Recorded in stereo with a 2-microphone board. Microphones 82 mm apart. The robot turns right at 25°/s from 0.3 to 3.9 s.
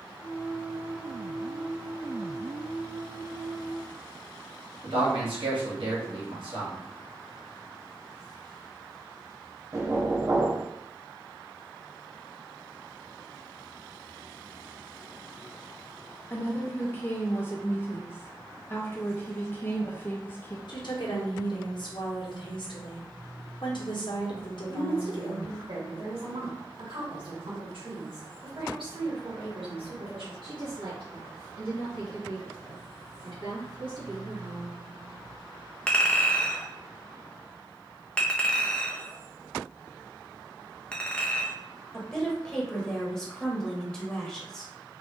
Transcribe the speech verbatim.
The dogman scarcely dared to leave my side. Another new king was Admetus. Afterward he became a famous king. She took it unheeding and swallowed it hastily. Went to the side of the divan. There was a lawn, a coppice or a clump of trees, with perhaps three or four acres in superficial. She disliked Macbeth and did not think it would be with her. Macbeth was to be her home. A bit of paper there was crumbling into ashes.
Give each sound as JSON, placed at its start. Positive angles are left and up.
{"t": 4.8, "sound": "a man speaking", "side_deg": -75, "distance_m": 2.0}
{"t": 9.7, "sound": "knocking", "side_deg": -35, "distance_m": 1.0}
{"t": 16.3, "sound": "a woman speaking", "side_deg": 25, "distance_m": 0.5}
{"t": 20.7, "sound": "a woman speaking", "side_deg": 60, "distance_m": 1.3}
{"t": 24.7, "sound": "a woman speaking", "side_deg": -80, "distance_m": 2.0}
{"t": 30.4, "sound": "a woman speaking", "side_deg": -75, "distance_m": 2.0}
{"t": 35.9, "sound": "a clink", "side_deg": 10, "distance_m": 0.7}
{"t": 41.9, "sound": "a woman speaking", "side_deg": 10, "distance_m": 1.1}